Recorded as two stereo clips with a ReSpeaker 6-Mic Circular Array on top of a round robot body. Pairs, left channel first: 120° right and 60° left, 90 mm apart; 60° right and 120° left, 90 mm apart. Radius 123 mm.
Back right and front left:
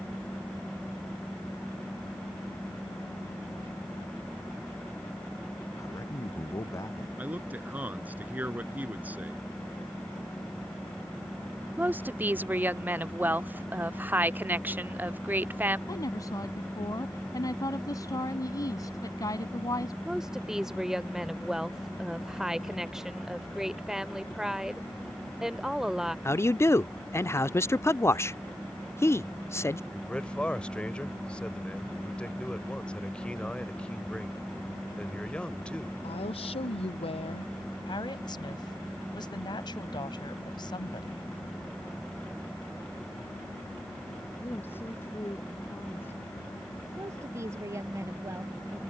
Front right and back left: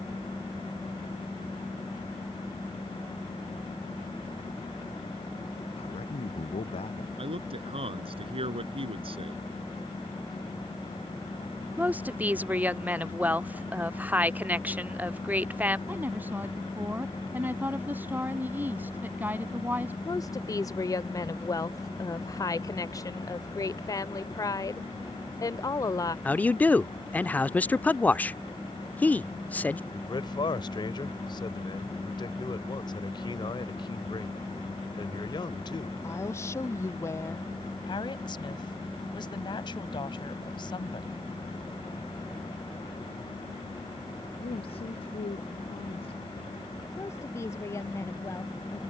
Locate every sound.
5.8 s a man speaking: 65° right
7.2 s a man speaking: 130° left
11.8 s a woman speaking: 85° left
15.9 s a woman speaking: 170° right
20.1 s a woman speaking: 25° right
26.2 s a man speaking: 115° right
29.9 s a man speaking: 45° right
36.0 s a woman speaking: 120° right
37.9 s a woman speaking: 90° right
44.4 s a woman speaking: 55° right
47.0 s a woman speaking: straight ahead